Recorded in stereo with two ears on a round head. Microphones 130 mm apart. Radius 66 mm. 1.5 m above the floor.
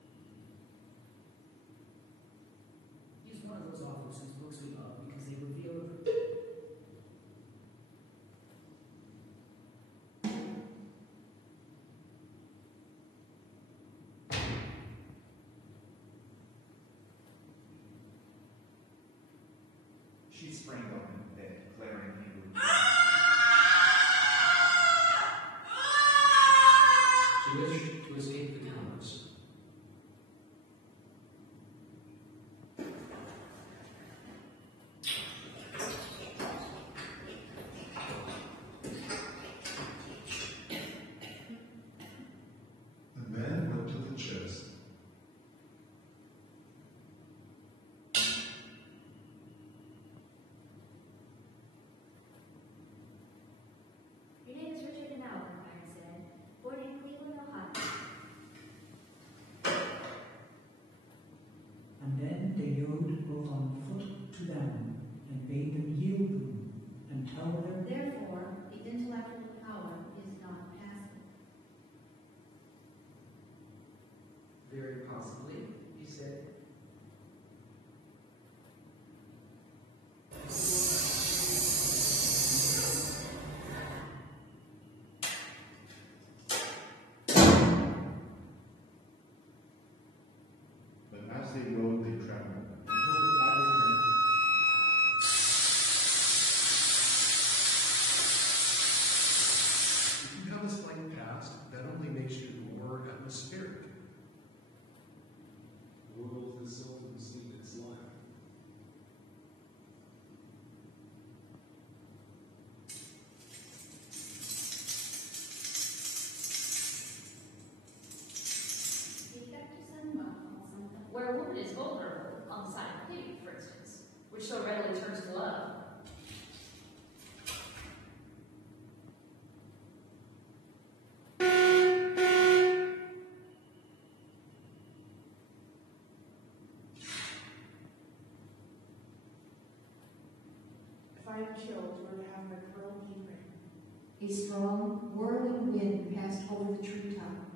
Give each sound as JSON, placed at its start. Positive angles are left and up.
{"t": 3.2, "sound": "a man speaking", "side_deg": 80, "distance_m": 1.6}
{"t": 6.1, "sound": "a cowbell", "side_deg": -70, "distance_m": 0.7}
{"t": 10.2, "sound": "a snare drum", "side_deg": -30, "distance_m": 0.9}
{"t": 14.3, "sound": "a gunshot", "side_deg": 75, "distance_m": 0.7}
{"t": 20.3, "sound": "a man speaking", "side_deg": 5, "distance_m": 0.8}
{"t": 22.6, "sound": "a scream", "side_deg": 60, "distance_m": 1.5}
{"t": 27.4, "sound": "a man speaking", "side_deg": 65, "distance_m": 1.4}
{"t": 32.8, "sound": "running footsteps", "side_deg": 25, "distance_m": 1.6}
{"t": 35.0, "sound": "chewing", "side_deg": 75, "distance_m": 1.7}
{"t": 40.7, "sound": "a cough", "side_deg": -35, "distance_m": 0.8}
{"t": 43.1, "sound": "a man speaking", "side_deg": 50, "distance_m": 1.6}
{"t": 48.1, "sound": "dishes clattering", "side_deg": -50, "distance_m": 1.0}
{"t": 54.5, "sound": "a woman speaking", "side_deg": 70, "distance_m": 1.6}
{"t": 57.7, "sound": "a camera shutter", "side_deg": 40, "distance_m": 1.1}
{"t": 59.6, "sound": "a gunshot", "side_deg": 75, "distance_m": 0.7}
{"t": 62.0, "sound": "a woman speaking", "side_deg": 40, "distance_m": 1.7}
{"t": 67.8, "sound": "a woman speaking", "side_deg": 50, "distance_m": 1.4}
{"t": 74.6, "sound": "a woman speaking", "side_deg": 85, "distance_m": 1.5}
{"t": 80.3, "sound": "a hiss", "side_deg": -50, "distance_m": 0.7}
{"t": 85.2, "sound": "breathing", "side_deg": 40, "distance_m": 0.8}
{"t": 87.3, "sound": "a door slam", "side_deg": 50, "distance_m": 1.2}
{"t": 91.1, "sound": "a man speaking", "side_deg": 80, "distance_m": 0.6}
{"t": 92.9, "sound": "a flute", "side_deg": 10, "distance_m": 1.0}
{"t": 95.2, "sound": "frying", "side_deg": 90, "distance_m": 1.2}
{"t": 100.2, "sound": "a man speaking", "side_deg": 85, "distance_m": 0.6}
{"t": 106.1, "sound": "a man speaking", "side_deg": 35, "distance_m": 0.6}
{"t": 112.9, "sound": "cutlery clinking", "side_deg": -5, "distance_m": 0.6}
{"t": 119.3, "sound": "a woman speaking", "side_deg": 30, "distance_m": 1.5}
{"t": 121.1, "sound": "a woman speaking", "side_deg": 25, "distance_m": 0.9}
{"t": 126.1, "sound": "sawing", "side_deg": -70, "distance_m": 0.8}
{"t": 131.4, "sound": "an alarm", "side_deg": 5, "distance_m": 0.6}
{"t": 136.9, "sound": "tearing paper", "side_deg": 50, "distance_m": 1.8}
{"t": 141.2, "sound": "a woman speaking", "side_deg": -25, "distance_m": 0.8}
{"t": 144.2, "sound": "a woman speaking", "side_deg": 25, "distance_m": 1.8}